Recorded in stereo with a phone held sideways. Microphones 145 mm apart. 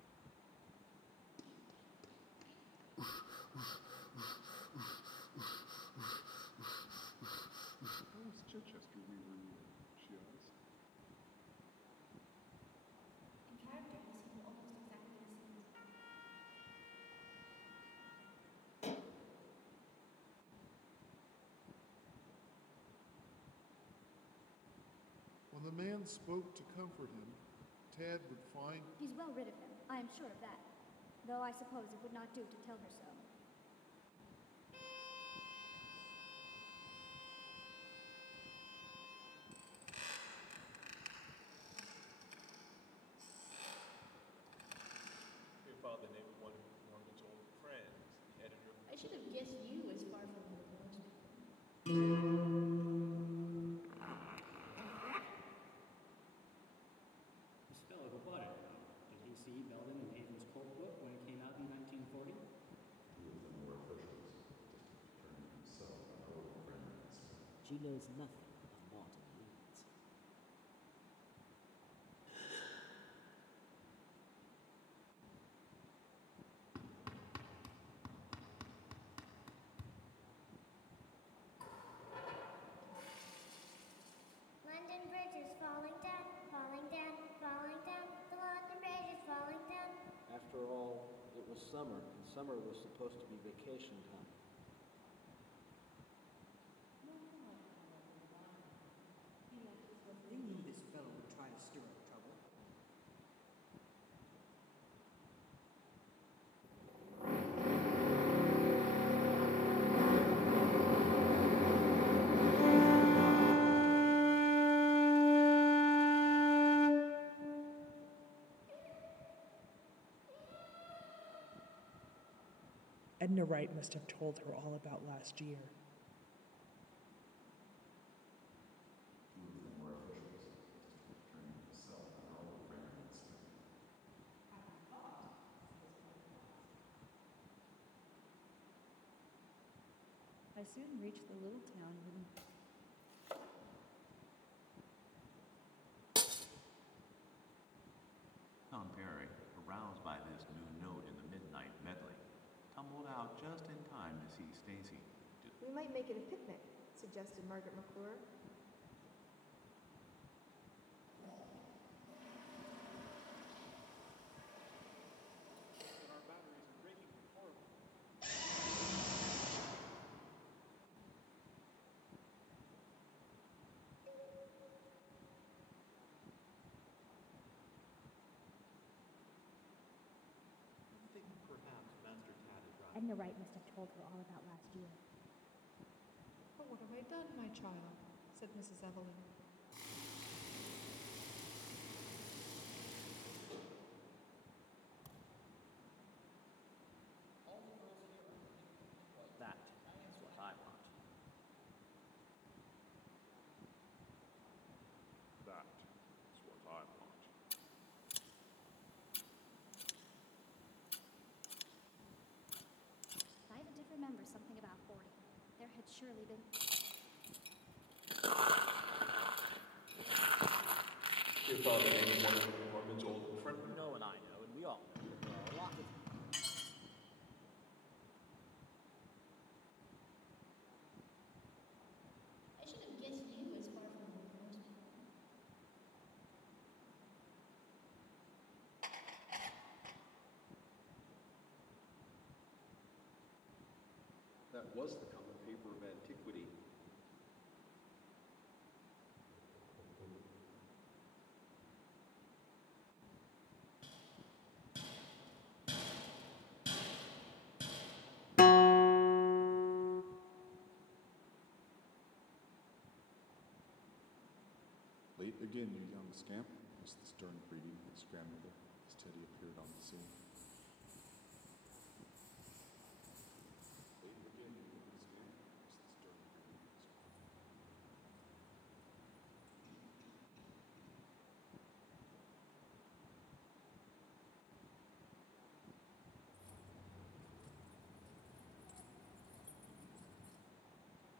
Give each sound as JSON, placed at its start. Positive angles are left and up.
{"t": 1.4, "sound": "running footsteps", "side_deg": 20, "distance_m": 3.5}
{"t": 3.0, "sound": "breathing", "side_deg": 30, "distance_m": 0.7}
{"t": 8.1, "sound": "a man speaking", "side_deg": -10, "distance_m": 1.3}
{"t": 13.5, "sound": "a woman speaking", "side_deg": -80, "distance_m": 5.5}
{"t": 15.7, "sound": "a trumpet", "side_deg": -70, "distance_m": 2.5}
{"t": 18.8, "sound": "dishes clattering", "side_deg": 50, "distance_m": 0.8}
{"t": 25.5, "sound": "a man speaking", "side_deg": -75, "distance_m": 0.8}
{"t": 29.0, "sound": "a woman speaking", "side_deg": 10, "distance_m": 1.8}
{"t": 34.7, "sound": "a violin", "side_deg": -55, "distance_m": 4.0}
{"t": 39.5, "sound": "a squeak", "side_deg": -60, "distance_m": 3.5}
{"t": 45.6, "sound": "a man speaking", "side_deg": -40, "distance_m": 1.9}
{"t": 48.9, "sound": "a woman speaking", "side_deg": -85, "distance_m": 3.0}
{"t": 51.9, "sound": "a guitar", "side_deg": 45, "distance_m": 9.5}
{"t": 53.8, "sound": "a zipper", "side_deg": -15, "distance_m": 2.0}
{"t": 57.7, "sound": "a man speaking", "side_deg": 60, "distance_m": 2.5}
{"t": 63.1, "sound": "a man speaking", "side_deg": -70, "distance_m": 4.5}
{"t": 67.6, "sound": "a man speaking", "side_deg": 45, "distance_m": 0.7}
{"t": 72.3, "sound": "a gasp", "side_deg": 50, "distance_m": 4.5}
{"t": 76.8, "sound": "hammering", "side_deg": -35, "distance_m": 2.0}
{"t": 81.6, "sound": "a running tap", "side_deg": 30, "distance_m": 3.0}
{"t": 84.6, "sound": "singing", "side_deg": 60, "distance_m": 1.8}
{"t": 90.3, "sound": "a man speaking", "side_deg": -40, "distance_m": 1.2}
{"t": 97.0, "sound": "a woman speaking", "side_deg": -70, "distance_m": 3.0}
{"t": 100.3, "sound": "a man speaking", "side_deg": -70, "distance_m": 1.7}
{"t": 106.6, "sound": "a drill", "side_deg": -60, "distance_m": 2.0}
{"t": 112.5, "sound": "a flute", "side_deg": 45, "distance_m": 1.5}
{"t": 118.7, "sound": "singing", "side_deg": -60, "distance_m": 5.5}
{"t": 123.2, "sound": "a woman speaking", "side_deg": -65, "distance_m": 0.5}
{"t": 129.3, "sound": "a man speaking", "side_deg": -85, "distance_m": 9.0}
{"t": 134.5, "sound": "a woman speaking", "side_deg": -35, "distance_m": 9.0}
{"t": 140.6, "sound": "a woman speaking", "side_deg": -65, "distance_m": 1.0}
{"t": 142.4, "sound": "chopping", "side_deg": -45, "distance_m": 2.5}
{"t": 146.2, "sound": "breaking glass", "side_deg": -30, "distance_m": 0.5}
{"t": 148.7, "sound": "a man speaking", "side_deg": -25, "distance_m": 1.5}
{"t": 155.6, "sound": "a woman speaking", "side_deg": -20, "distance_m": 0.9}
{"t": 161.1, "sound": "a toilet flushing", "side_deg": -65, "distance_m": 7.0}
{"t": 166.0, "sound": "a man speaking", "side_deg": -75, "distance_m": 2.0}
{"t": 168.2, "sound": "a scream", "side_deg": 35, "distance_m": 7.0}
{"t": 174.1, "sound": "a cowbell", "side_deg": -85, "distance_m": 4.0}
{"t": 180.9, "sound": "a man speaking", "side_deg": 40, "distance_m": 2.5}
{"t": 182.9, "sound": "a woman speaking", "side_deg": -10, "distance_m": 0.7}
{"t": 186.6, "sound": "a woman speaking", "side_deg": 55, "distance_m": 1.4}
{"t": 189.7, "sound": "boiling", "side_deg": 25, "distance_m": 9.0}
{"t": 193.5, "sound": "dishes clattering", "side_deg": -40, "distance_m": 2.0}
{"t": 195.1, "sound": "a thud", "side_deg": -25, "distance_m": 3.5}
{"t": 197.4, "sound": "a man speaking", "side_deg": -45, "distance_m": 5.0}
{"t": 199.4, "sound": "a man speaking", "side_deg": -15, "distance_m": 1.2}
{"t": 205.4, "sound": "a man speaking", "side_deg": 15, "distance_m": 1.0}
{"t": 207.5, "sound": "scissors", "side_deg": 40, "distance_m": 0.6}
{"t": 213.5, "sound": "a woman speaking", "side_deg": 0, "distance_m": 1.3}
{"t": 216.5, "sound": "a crack", "side_deg": -35, "distance_m": 0.6}
{"t": 221.5, "sound": "a man speaking", "side_deg": 10, "distance_m": 4.0}
{"t": 223.6, "sound": "a man speaking", "side_deg": -25, "distance_m": 0.5}
{"t": 224.9, "sound": "hammering", "side_deg": -65, "distance_m": 6.0}
{"t": 226.3, "sound": "dishes clattering", "side_deg": 0, "distance_m": 1.1}
{"t": 232.6, "sound": "a woman speaking", "side_deg": 45, "distance_m": 4.0}
{"t": 238.8, "sound": "dishes clattering", "side_deg": -70, "distance_m": 1.0}
{"t": 244.5, "sound": "a man speaking", "side_deg": 10, "distance_m": 2.5}
{"t": 249.3, "sound": "laughter", "side_deg": -55, "distance_m": 3.5}
{"t": 253.8, "sound": "a rattle", "side_deg": -40, "distance_m": 5.0}
{"t": 258.4, "sound": "a guitar", "side_deg": 75, "distance_m": 0.6}
{"t": 265.2, "sound": "a man speaking", "side_deg": -35, "distance_m": 1.0}
{"t": 269.6, "sound": "writing", "side_deg": 20, "distance_m": 10.0}
{"t": 274.0, "sound": "a man speaking", "side_deg": -35, "distance_m": 3.5}
{"t": 277.0, "sound": "keys jangling", "side_deg": 30, "distance_m": 4.5}
{"t": 279.6, "sound": "a cough", "side_deg": 20, "distance_m": 9.5}
{"t": 286.3, "sound": "keys jangling", "side_deg": 30, "distance_m": 2.0}